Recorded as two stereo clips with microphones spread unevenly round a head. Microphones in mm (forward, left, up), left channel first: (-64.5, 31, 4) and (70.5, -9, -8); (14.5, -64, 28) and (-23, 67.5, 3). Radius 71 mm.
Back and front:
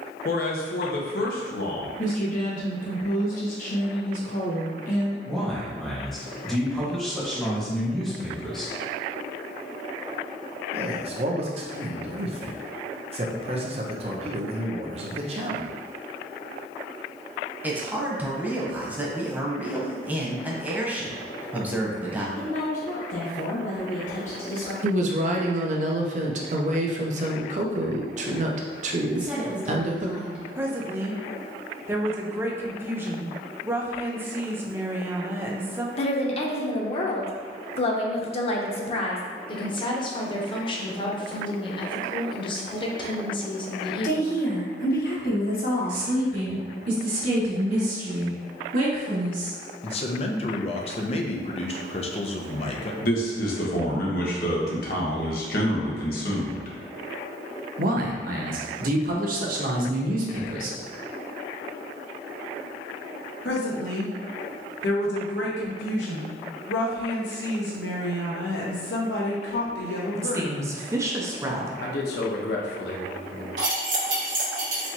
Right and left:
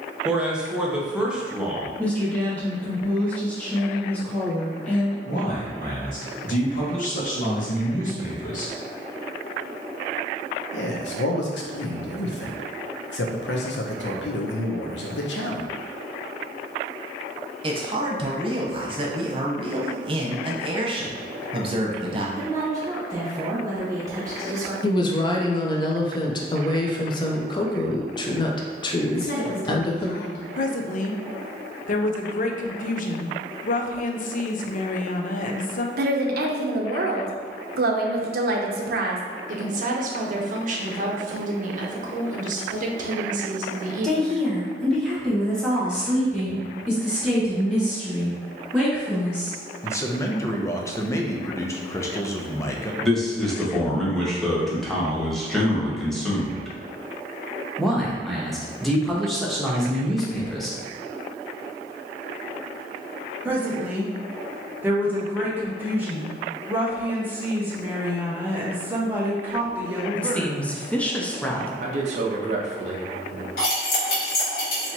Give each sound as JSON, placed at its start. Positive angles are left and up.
{"t": 0.2, "sound": "a man speaking", "azimuth_deg": -175, "distance_m": 0.8}
{"t": 2.0, "sound": "a woman speaking", "azimuth_deg": -160, "distance_m": 1.2}
{"t": 5.2, "sound": "a man speaking", "azimuth_deg": -105, "distance_m": 1.3}
{"t": 10.7, "sound": "a man speaking", "azimuth_deg": -65, "distance_m": 0.7}
{"t": 17.6, "sound": "a man speaking", "azimuth_deg": 60, "distance_m": 0.9}
{"t": 22.4, "sound": "a woman speaking", "azimuth_deg": 155, "distance_m": 0.8}
{"t": 24.8, "sound": "a woman speaking", "azimuth_deg": -15, "distance_m": 0.6}
{"t": 29.1, "sound": "a woman speaking", "azimuth_deg": -95, "distance_m": 1.2}
{"t": 30.6, "sound": "a woman speaking", "azimuth_deg": -80, "distance_m": 0.5}
{"t": 36.0, "sound": "a woman speaking", "azimuth_deg": 110, "distance_m": 0.7}
{"t": 39.5, "sound": "a woman speaking", "azimuth_deg": 105, "distance_m": 0.8}
{"t": 44.0, "sound": "a woman speaking", "azimuth_deg": -165, "distance_m": 1.3}
{"t": 45.9, "sound": "a woman speaking", "azimuth_deg": 15, "distance_m": 1.7}
{"t": 49.8, "sound": "a man speaking", "azimuth_deg": -145, "distance_m": 0.5}
{"t": 53.0, "sound": "a man speaking", "azimuth_deg": -165, "distance_m": 1.1}
{"t": 57.8, "sound": "a man speaking", "azimuth_deg": 15, "distance_m": 0.9}
{"t": 63.5, "sound": "a woman speaking", "azimuth_deg": 180, "distance_m": 1.1}
{"t": 70.2, "sound": "a woman speaking", "azimuth_deg": 20, "distance_m": 0.5}
{"t": 71.8, "sound": "a man speaking", "azimuth_deg": 150, "distance_m": 0.8}
{"t": 73.6, "sound": "cutlery clinking", "azimuth_deg": -55, "distance_m": 1.5}